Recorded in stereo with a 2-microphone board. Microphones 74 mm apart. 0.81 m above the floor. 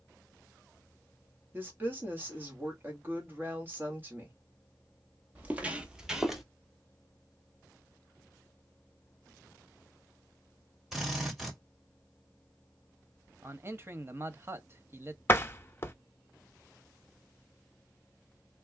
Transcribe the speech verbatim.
This business is worth a good round sum to me. On entering the mud hut, he lit...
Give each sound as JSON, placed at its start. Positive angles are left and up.
{"t": 1.5, "sound": "a woman speaking", "side_deg": -25, "distance_m": 1.6}
{"t": 5.3, "sound": "footsteps", "side_deg": -20, "distance_m": 0.9}
{"t": 10.9, "sound": "a drill", "side_deg": -5, "distance_m": 2.5}
{"t": 13.4, "sound": "a man speaking", "side_deg": -30, "distance_m": 0.7}
{"t": 15.3, "sound": "a door slam", "side_deg": 30, "distance_m": 0.5}